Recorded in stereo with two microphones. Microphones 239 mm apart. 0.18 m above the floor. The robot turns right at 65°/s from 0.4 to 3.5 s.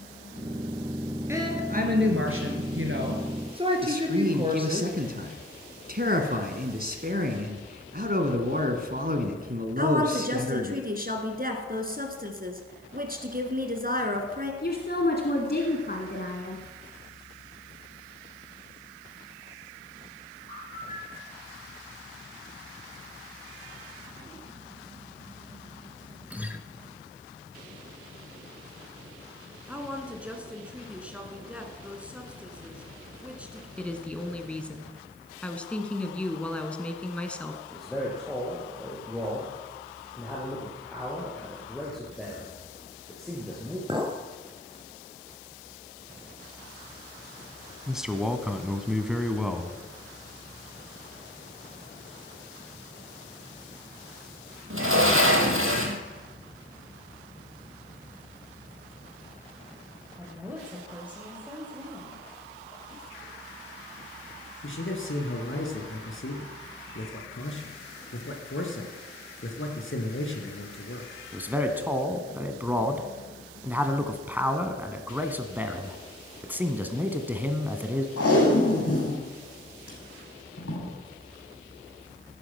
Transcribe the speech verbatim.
And I'm a new Martian, you know, so I teach a few courses. The scream came a second time, terrified and despairing, and out over the water following it came a low, Our unadjusted treaty shall be deaf those substances, which to give me desire of prey. You're so much more dignified than I am. How unjust entreaty shall be deaf those substances, which to... It is the only reason. I was thinking of you while I was making myself. It's very tall, very broad, and had a look of power and a grace of bearing. It seemed as moved. Mister Walcott knows me very well. You should have seen how wisely I perceived, with what caution, with what foresight, with what dissimulation I went to work. It was very tall, very broad, and had a look of power and a grace of bearing. It seemed as native to him as it is...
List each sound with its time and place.
1.3 s a woman speaking: 170° right, 3 m; by 4.8 s 25° right, 3 m
3.8 s a man speaking: 40° right (ahead or behind), 1.7 m
9.8 s a woman speaking: 40° right (ahead or behind), 2 m
14.6 s a woman speaking: 40° left (ahead or behind), 1.7 m
20.5 s a bird: 30° left (ahead or behind), 3 m
26.3 s a guitar: 5° right (ahead or behind), 1.0 m
29.7 s a woman speaking: 5° right (ahead or behind), 1.9 m
33.8 s a woman speaking: 5° left (ahead or behind), 1.5 m
37.7 s a man speaking: centre (ahead or behind), 3.5 m
43.9 s a clink: 20° right (ahead or behind), 1.7 m
47.9 s a man speaking: centre (ahead or behind), 1.1 m
54.7 s a sliding door: 60° right (ahead or behind), 1.8 m
60.2 s a woman speaking: 5° right (ahead or behind), 4.5 m
64.6 s a man speaking: 55° left (ahead or behind), 2.5 m
71.3 s a man speaking: 10° right (ahead or behind), 1.3 m
78.2 s tape being pulled: 80° left, 6.5 m